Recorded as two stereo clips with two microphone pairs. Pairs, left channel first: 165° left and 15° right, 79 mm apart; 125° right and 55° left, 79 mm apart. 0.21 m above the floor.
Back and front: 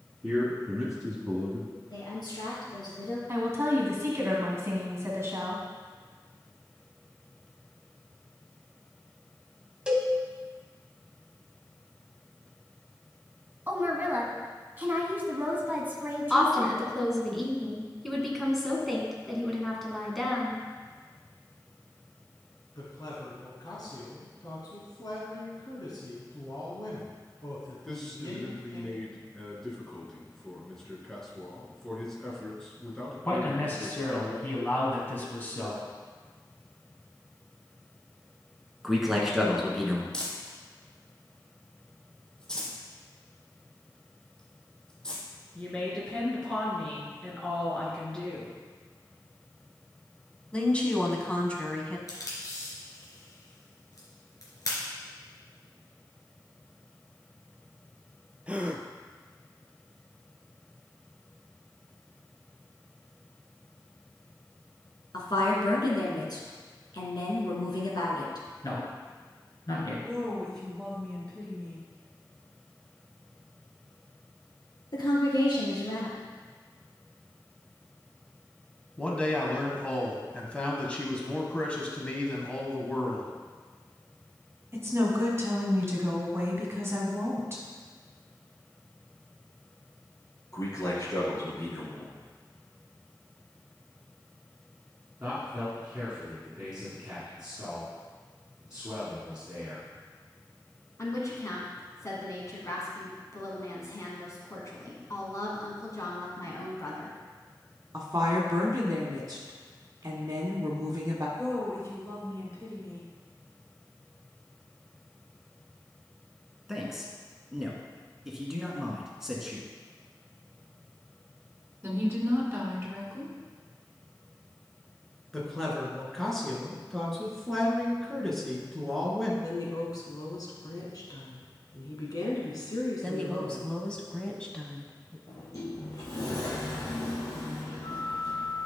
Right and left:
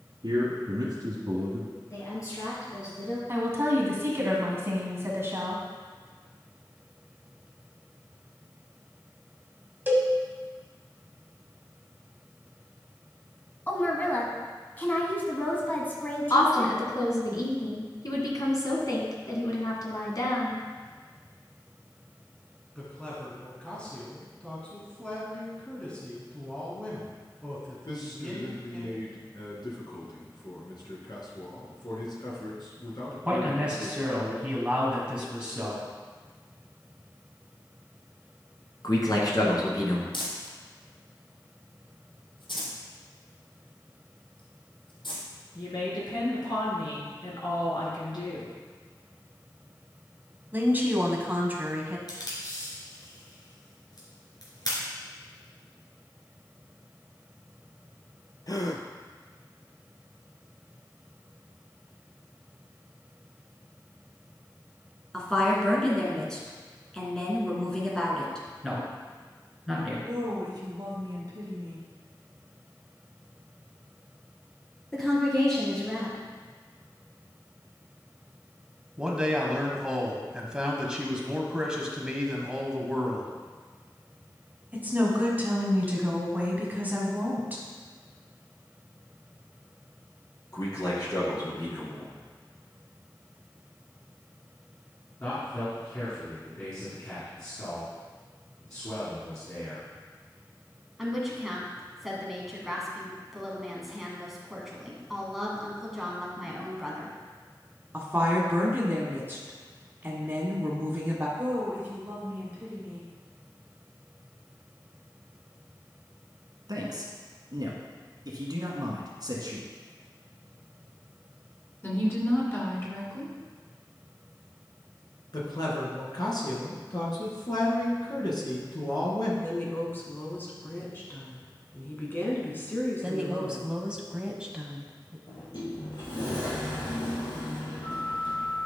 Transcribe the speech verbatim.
Here, the mist is beloved. They unstrapped those little... I will tell you the secret of my singing, said the shell. Oh, Marilla, can I use the rosebud spray to... Often at the close of the evening, he would become so faint that he would have to lie down. The clever Boccaccio talks with flattery and courtesy to all women, both at this made a difficulty for Mister Caswall for his efforts without... Quite unnecessarily, he allowed that this was so. Greek-like struggles would be no. You may depend upon me in all I can do. Ling Chu, on the contrary, had... A fire burned in their midst, and men were moving about it. No, not yet. Oh, if you love me and pity me. The congregation is wrapped. One day I learned all, and found that she was more precious to me than all the world. It's no good telling you to go away, because I won't. Greek-like struggles would be no more. Doc felt carefully at the base of the captain's skull. The swelling was there. On which account, said the major, grasping the little man's hand most cordially, I'll love Uncle John like my own brother. A fire burned in their midst, and men were moving about. Oh, if you love me and pity me. Thanks. No, if you do not mind, said she. Then he did not die directly? The clever Boccaccio talks with flattery and courtesy to all women. Then the oak's lowest branch died, and he began to be serious. Then the oak's lowest branch died.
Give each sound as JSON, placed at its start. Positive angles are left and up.
{"t": 0.2, "sound": "a man speaking", "azimuth_deg": 70, "distance_m": 2.0}
{"t": 1.9, "sound": "a woman speaking", "azimuth_deg": -170, "distance_m": 3.5}
{"t": 3.3, "sound": "a woman speaking", "azimuth_deg": 20, "distance_m": 1.9}
{"t": 9.9, "sound": "a cowbell", "azimuth_deg": 45, "distance_m": 1.2}
{"t": 13.7, "sound": "a woman speaking", "azimuth_deg": -70, "distance_m": 1.6}
{"t": 16.3, "sound": "a woman speaking", "azimuth_deg": -105, "distance_m": 1.7}
{"t": 22.8, "sound": "a man speaking", "azimuth_deg": 160, "distance_m": 2.5}
{"t": 27.9, "sound": "a man speaking", "azimuth_deg": -110, "distance_m": 2.5}
{"t": 33.2, "sound": "a man speaking", "azimuth_deg": 125, "distance_m": 1.7}
{"t": 38.8, "sound": "a man speaking", "azimuth_deg": -100, "distance_m": 1.9}
{"t": 40.1, "sound": "crumpling", "azimuth_deg": -115, "distance_m": 1.7}
{"t": 45.5, "sound": "a woman speaking", "azimuth_deg": -115, "distance_m": 3.0}
{"t": 50.5, "sound": "a woman speaking", "azimuth_deg": 105, "distance_m": 1.2}
{"t": 52.1, "sound": "tape being pulled", "azimuth_deg": -155, "distance_m": 2.5}
{"t": 58.5, "sound": "a gasp", "azimuth_deg": -85, "distance_m": 0.7}
{"t": 65.1, "sound": "a woman speaking", "azimuth_deg": 155, "distance_m": 2.0}
{"t": 68.6, "sound": "a man speaking", "azimuth_deg": 145, "distance_m": 3.0}
{"t": 70.1, "sound": "a woman speaking", "azimuth_deg": 85, "distance_m": 3.0}
{"t": 74.9, "sound": "a woman speaking", "azimuth_deg": 150, "distance_m": 3.5}
{"t": 79.0, "sound": "a man speaking", "azimuth_deg": 120, "distance_m": 1.3}
{"t": 84.7, "sound": "a woman speaking", "azimuth_deg": 5, "distance_m": 1.8}
{"t": 90.5, "sound": "a man speaking", "azimuth_deg": -155, "distance_m": 3.5}
{"t": 95.2, "sound": "a man speaking", "azimuth_deg": -85, "distance_m": 2.5}
{"t": 101.0, "sound": "a woman speaking", "azimuth_deg": 140, "distance_m": 2.0}
{"t": 107.9, "sound": "a woman speaking", "azimuth_deg": 5, "distance_m": 1.3}
{"t": 111.4, "sound": "a woman speaking", "azimuth_deg": 120, "distance_m": 3.5}
{"t": 116.7, "sound": "a man speaking", "azimuth_deg": 70, "distance_m": 1.7}
{"t": 121.8, "sound": "a woman speaking", "azimuth_deg": -70, "distance_m": 2.5}
{"t": 125.3, "sound": "a man speaking", "azimuth_deg": -105, "distance_m": 2.0}
{"t": 129.4, "sound": "a woman speaking", "azimuth_deg": 180, "distance_m": 1.9}
{"t": 133.0, "sound": "a woman speaking", "azimuth_deg": 115, "distance_m": 1.0}
{"t": 135.3, "sound": "a sliding door", "azimuth_deg": -150, "distance_m": 2.0}